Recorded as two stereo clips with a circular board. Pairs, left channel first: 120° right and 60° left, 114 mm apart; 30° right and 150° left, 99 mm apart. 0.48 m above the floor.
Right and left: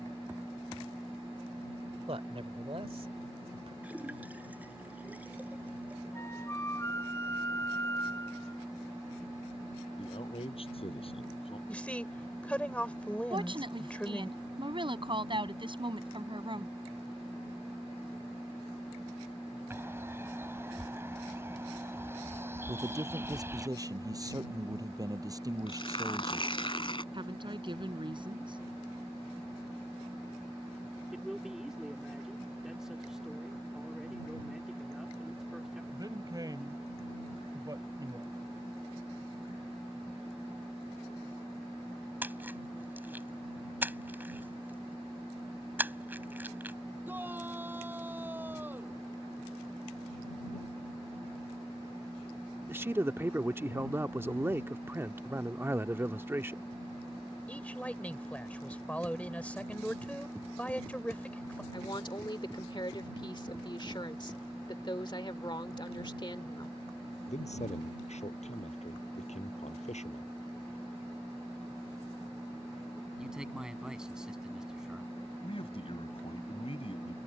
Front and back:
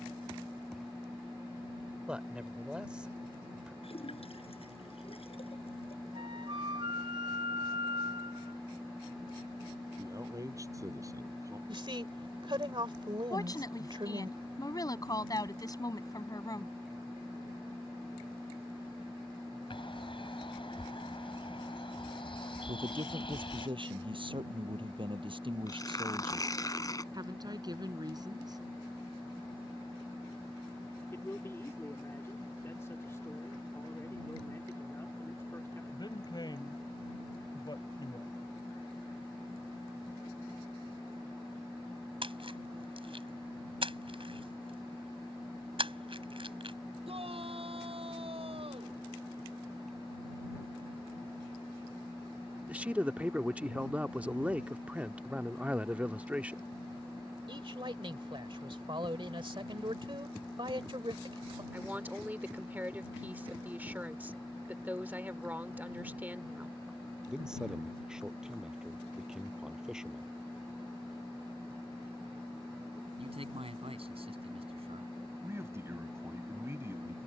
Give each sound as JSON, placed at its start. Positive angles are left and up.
{"t": 2.1, "sound": "a man speaking", "azimuth_deg": 70}
{"t": 3.8, "sound": "a splash", "azimuth_deg": -15}
{"t": 6.1, "sound": "a flute", "azimuth_deg": 175}
{"t": 10.0, "sound": "a man speaking", "azimuth_deg": -155}
{"t": 11.7, "sound": "a woman speaking", "azimuth_deg": 165}
{"t": 13.3, "sound": "a woman speaking", "azimuth_deg": 20}
{"t": 19.7, "sound": "a bird", "azimuth_deg": -10}
{"t": 22.7, "sound": "a man speaking", "azimuth_deg": 115}
{"t": 25.7, "sound": "tearing paper", "azimuth_deg": -80}
{"t": 27.1, "sound": "a woman speaking", "azimuth_deg": 105}
{"t": 31.1, "sound": "a man speaking", "azimuth_deg": -20}
{"t": 35.9, "sound": "a man speaking", "azimuth_deg": 10}
{"t": 42.2, "sound": "a splash", "azimuth_deg": 130}
{"t": 47.0, "sound": "a shout", "azimuth_deg": 130}
{"t": 52.7, "sound": "a man speaking", "azimuth_deg": 90}
{"t": 57.5, "sound": "a man speaking", "azimuth_deg": 165}
{"t": 61.7, "sound": "a woman speaking", "azimuth_deg": -145}
{"t": 67.3, "sound": "a man speaking", "azimuth_deg": -125}
{"t": 73.2, "sound": "a man speaking", "azimuth_deg": 145}
{"t": 75.4, "sound": "a man speaking", "azimuth_deg": -150}